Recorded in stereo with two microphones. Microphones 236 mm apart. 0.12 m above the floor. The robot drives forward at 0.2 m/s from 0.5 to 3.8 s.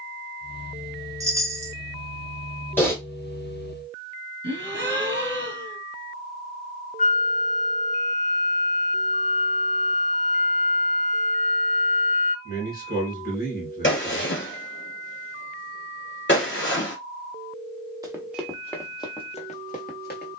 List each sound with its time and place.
1.2 s a chime: 15° right (ahead or behind), 0.6 m; by 1.7 s 10° right (ahead or behind), 0.7 m
2.8 s typing on a keyboard: 10° left (ahead or behind), 1.6 m
4.4 s a gasp: 45° right (ahead or behind), 1.1 m
7.0 s a flute: 35° left (ahead or behind), 0.8 m
12.4 s a man speaking: 40° left (ahead or behind), 1.6 m
13.8 s a gunshot: 50° left (ahead or behind), 1.5 m
18.0 s running footsteps: 15° right (ahead or behind), 0.9 m; by 20.4 s 50° left (ahead or behind), 1.4 m